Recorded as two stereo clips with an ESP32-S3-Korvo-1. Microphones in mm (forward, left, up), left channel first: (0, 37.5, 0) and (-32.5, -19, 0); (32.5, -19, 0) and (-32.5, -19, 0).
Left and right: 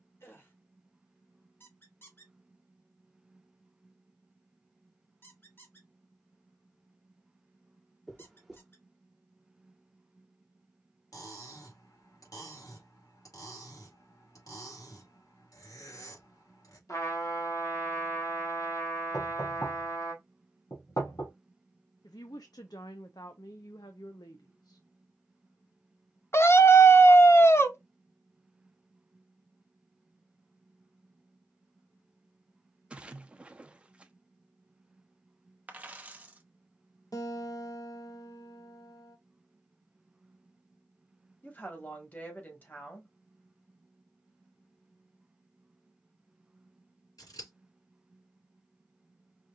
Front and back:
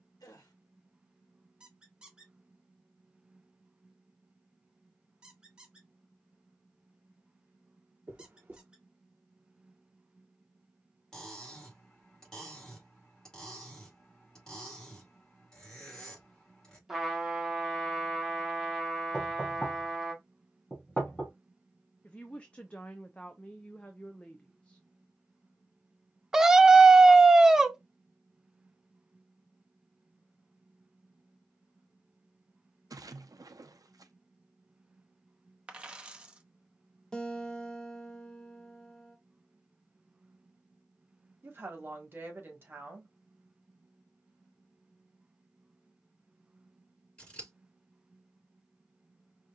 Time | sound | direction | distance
0.2 | a gasp | 10° left | 1.3 m
1.6 | a squeak | 110° left | 1.2 m
8.1 | a dropped coin | 155° left | 1.1 m
11.1 | cutlery clinking | 80° left | 2 m
16.9 | a trumpet | 100° left | 1.6 m
19.1 | knocking | 75° left | 3 m
22.0 | a woman speaking | 70° left | 0.5 m
26.3 | a scream | 100° left | 0.7 m
32.9 | a splash | 170° left | 0.5 m
35.7 | a dropped coin | 135° right | 0.7 m
37.1 | a guitar | 80° left | 0.9 m
41.4 | a woman speaking | 125° left | 1.4 m
47.2 | scissors | 75° left | 4 m